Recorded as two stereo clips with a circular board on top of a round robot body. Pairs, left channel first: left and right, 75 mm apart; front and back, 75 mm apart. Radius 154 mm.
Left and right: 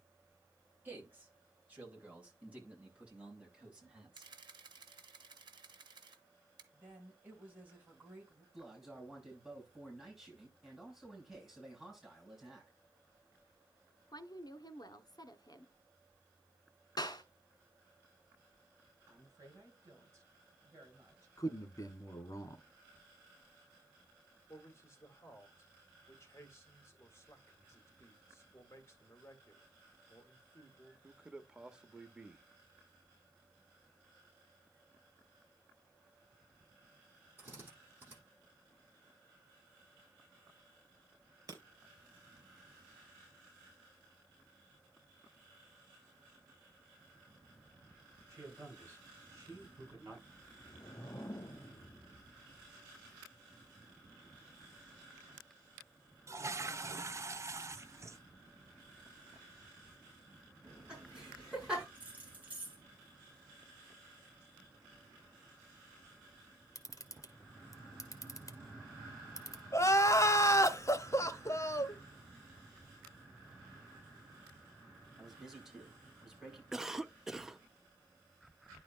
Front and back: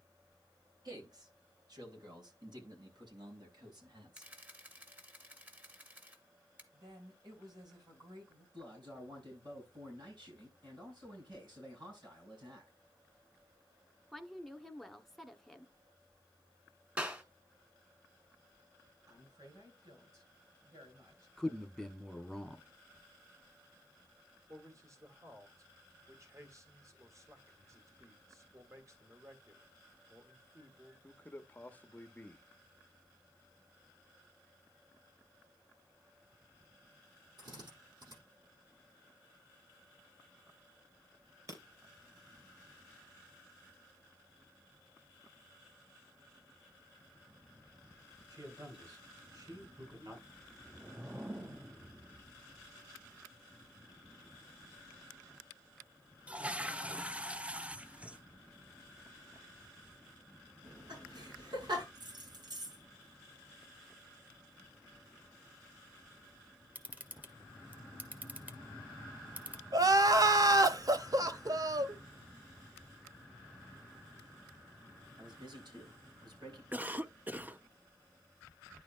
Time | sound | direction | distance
0.8 | a man speaking | 150° right | 4 m
4.2 | a camera shutter | 110° right | 1.7 m
6.7 | a woman speaking | 155° right | 3.5 m
8.5 | a man speaking | 170° right | 6 m
14.1 | a woman speaking | 90° left | 1.4 m
17.0 | a clap | 115° left | 2.5 m
19.1 | a woman speaking | 140° right | 7.5 m
21.4 | a man speaking | 85° left | 1.4 m
24.5 | a man speaking | 140° left | 2.5 m
31.0 | a man speaking | 25° right | 1.3 m
37.4 | a drill | 150° right | 8 m
41.5 | breaking glass | 130° right | 3.5 m
48.3 | a man speaking | 140° right | 5 m
50.4 | a whoosh | 120° left | 0.7 m
56.3 | a toilet flushing | 115° right | 0.8 m
60.6 | laughter | 165° right | 5.5 m
62.0 | keys jangling | 160° right | 3 m
66.8 | a camera shutter | 120° left | 1.7 m
69.7 | crying | 145° left | 0.9 m
75.2 | a man speaking | 170° right | 4.5 m
76.7 | a cough | 165° right | 0.8 m